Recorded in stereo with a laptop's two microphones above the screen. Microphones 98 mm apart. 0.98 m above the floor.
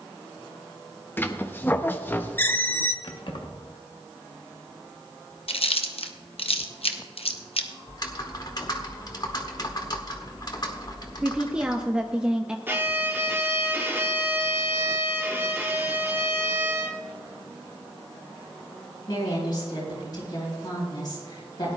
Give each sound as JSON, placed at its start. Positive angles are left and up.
{"t": 1.2, "sound": "a squeak", "side_deg": 20, "distance_m": 0.8}
{"t": 3.0, "sound": "keys jangling", "side_deg": 55, "distance_m": 1.0}
{"t": 5.5, "sound": "chewing", "side_deg": 75, "distance_m": 0.8}
{"t": 7.9, "sound": "typing on a keyboard", "side_deg": 45, "distance_m": 1.3}
{"t": 11.2, "sound": "a woman speaking", "side_deg": -10, "distance_m": 0.6}
{"t": 12.7, "sound": "a violin", "side_deg": -20, "distance_m": 0.8}
{"t": 19.1, "sound": "a woman speaking", "side_deg": 45, "distance_m": 4.5}